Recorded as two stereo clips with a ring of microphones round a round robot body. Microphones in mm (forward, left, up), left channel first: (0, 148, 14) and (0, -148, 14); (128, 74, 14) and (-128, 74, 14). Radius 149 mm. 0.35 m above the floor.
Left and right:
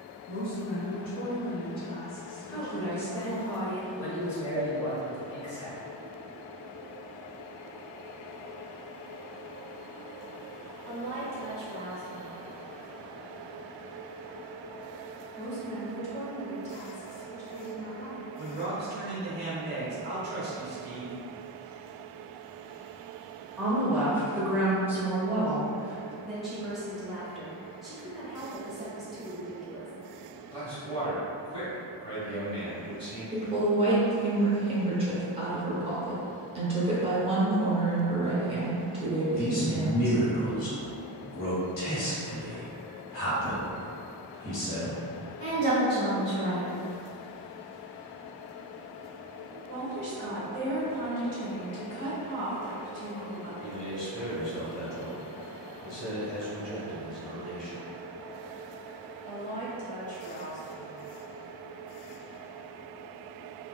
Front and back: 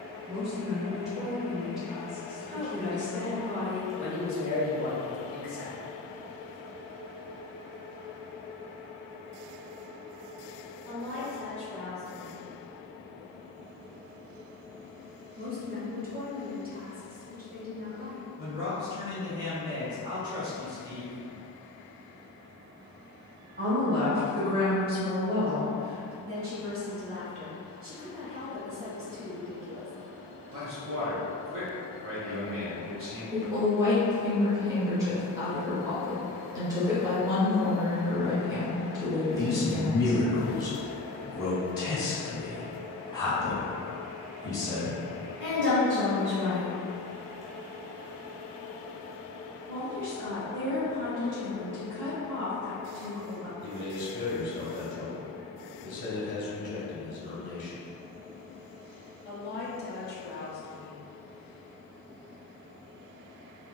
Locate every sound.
0.3 s a woman speaking: 95° left, 0.9 m
2.5 s a woman speaking: 170° left, 1.2 m
4.0 s a man speaking: 50° left, 1.5 m
10.8 s a woman speaking: 80° right, 1.2 m
15.4 s a woman speaking: 145° left, 1.0 m
18.4 s a man speaking: 115° right, 1.0 m
23.6 s a woman speaking: 170° right, 0.9 m
26.2 s a woman speaking: straight behind, 1.3 m
30.5 s a man speaking: 160° left, 1.5 m
33.3 s a woman speaking: 125° right, 1.1 m
39.3 s a man speaking: 80° left, 1.9 m
45.4 s a woman speaking: 160° left, 1.3 m
49.7 s a woman speaking: 140° right, 1.8 m
53.6 s a man speaking: 35° left, 1.6 m
59.2 s a woman speaking: 35° left, 1.1 m